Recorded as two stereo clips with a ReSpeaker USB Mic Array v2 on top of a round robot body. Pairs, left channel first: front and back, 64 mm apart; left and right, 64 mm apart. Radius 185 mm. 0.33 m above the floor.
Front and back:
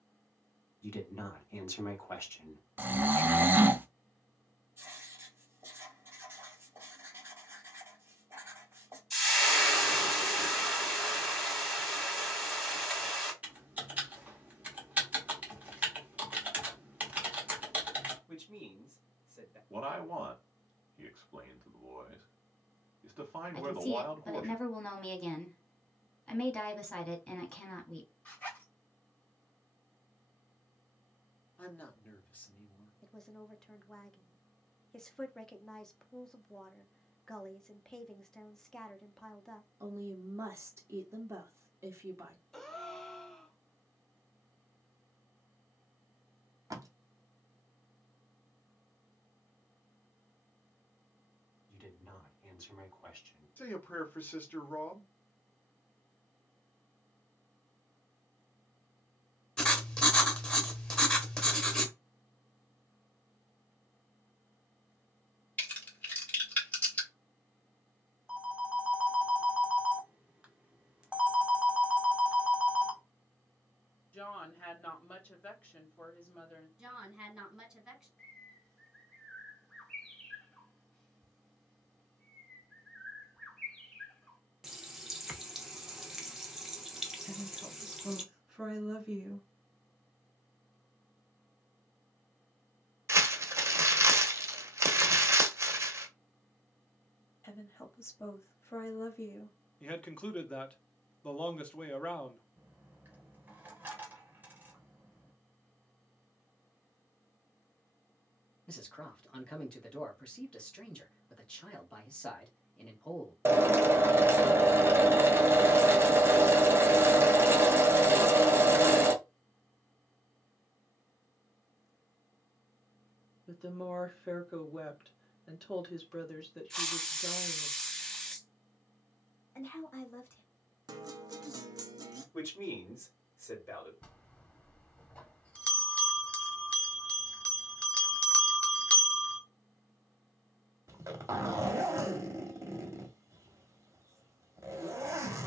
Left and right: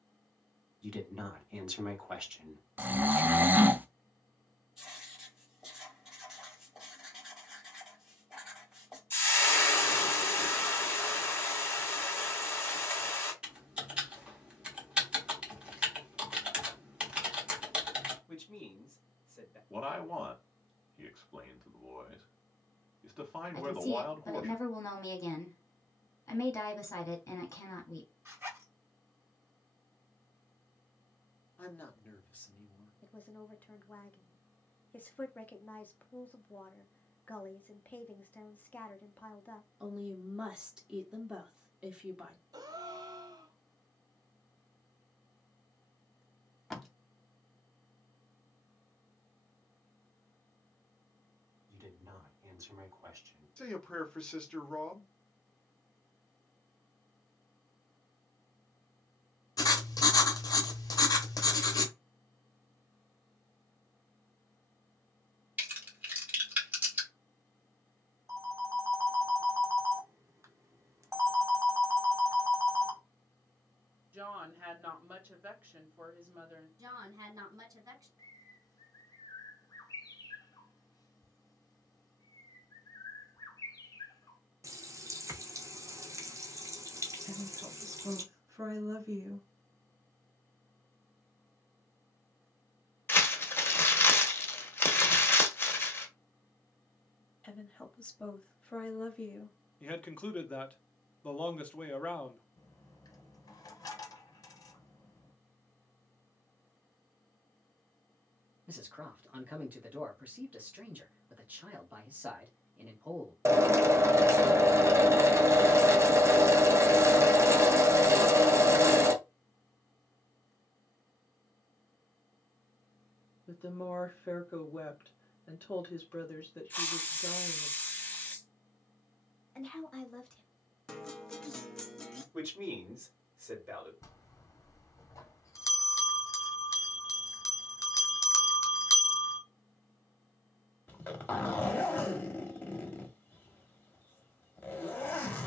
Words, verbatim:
You did not answer my question. Which means, said Beth. What I want, he explained to the boys, is to find I where the wild it, horse... but it never will know me again. I may die beside it, and I cannot weep. I'm not nervous anymore. It was an overturned wagon. His foot recognized pools of water, gullies, and paving stones scattered and piled up. Only you must eat them both if you bite. You did not answer my question. Say a prayer for Sister Rob. John had not much affection for his mother. John had not much affection. Heaven help us both, for I love you. Heaven help us both, for I love you. He had concluded that the longest way around Missus Croft, on coming to the door, perceived a stranger with a child by his side in an old... But the more Ferko wept and told his brothers that he was dying. And how I loved him. Which means, said Baloo.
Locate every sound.
0.8 s a woman speaking: 20° right, 1.6 m
2.8 s snoring: 135° right, 0.5 m
4.8 s writing: 170° right, 1.6 m
9.1 s frying: 80° left, 1.7 m
13.4 s typing on a keyboard: 145° right, 1.3 m
18.3 s a man speaking: 130° left, 1.5 m
19.7 s a man speaking: 160° right, 1.3 m
23.5 s a woman speaking: 70° left, 1.5 m
28.2 s a zipper: 55° right, 1.8 m
31.6 s a man speaking: 45° left, 1.0 m
33.0 s a woman speaking: 70° left, 0.9 m
39.8 s a woman speaking: 160° right, 1.0 m
42.5 s a gasp: 85° right, 0.5 m
46.7 s tape being pulled: 175° left, 0.9 m
51.7 s a woman speaking: 85° right, 1.8 m
53.6 s a man speaking: 25° left, 1.2 m
59.6 s writing: 75° left, 0.9 m
65.6 s a crack: 50° right, 1.8 m
68.3 s a phone ringing: 110° right, 0.9 m
74.1 s a woman speaking: 50° right, 1.7 m
76.8 s a woman speaking: 100° right, 1.9 m
78.2 s a bird: 80° left, 1.0 m
84.6 s a running tap: 100° right, 0.9 m
87.2 s a woman speaking: 100° right, 2 m
93.1 s crumpling: 145° left, 0.9 m
97.4 s a woman speaking: 25° left, 1.2 m
99.8 s a man speaking: 45° left, 1.0 m
102.6 s a dropped coin: 120° left, 0.7 m
108.7 s a man speaking: 60° right, 1.4 m
113.5 s a drill: 130° right, 0.7 m
123.5 s a woman speaking: 75° left, 1.0 m
126.7 s a hiss: 70° left, 0.9 m
129.6 s a woman speaking: 25° left, 1.3 m
130.9 s a guitar: 170° left, 0.5 m
132.3 s a man speaking: 45° right, 1.8 m
134.0 s a bell: 65° left, 1.3 m
140.9 s a zipper: 150° left, 1.1 m